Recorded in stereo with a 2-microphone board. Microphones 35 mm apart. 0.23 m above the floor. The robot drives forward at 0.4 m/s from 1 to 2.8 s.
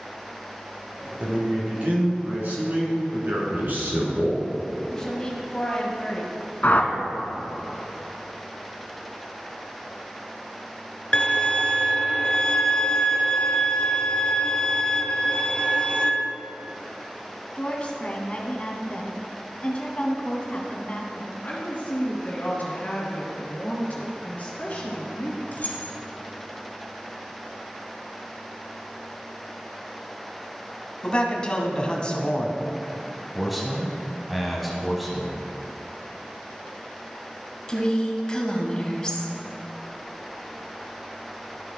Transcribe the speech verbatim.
And then we begin by assuming that there are no simple. Show me before I am thirty. George sprang lightly out of bed. Interphone code happened backwards. I can see that they ought to have you if they want to, and especially you. Go back and tell them to hunt some more. Horsemen? I asked horsemen. Three kilometers.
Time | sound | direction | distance
1.2 | a man speaking | 50° right (ahead or behind) | 3 m
3.5 | a man speaking | 60° right (ahead or behind) | 2 m
4.9 | a woman speaking | 15° left (ahead or behind) | 1.3 m
6.6 | a whoosh | 50° left (ahead or behind) | 0.9 m
11.1 | a violin | 25° left (ahead or behind) | 0.8 m
17.6 | a woman speaking | 35° left (ahead or behind) | 1.6 m
21.4 | a woman speaking | 50° left (ahead or behind) | 2.5 m
25.5 | keys jangling | 50° left (ahead or behind) | 1.2 m
31.0 | a man speaking | 30° left (ahead or behind) | 1.3 m
33.3 | a man speaking | centre (ahead or behind) | 1.6 m
37.7 | a woman speaking | 20° left (ahead or behind) | 1.1 m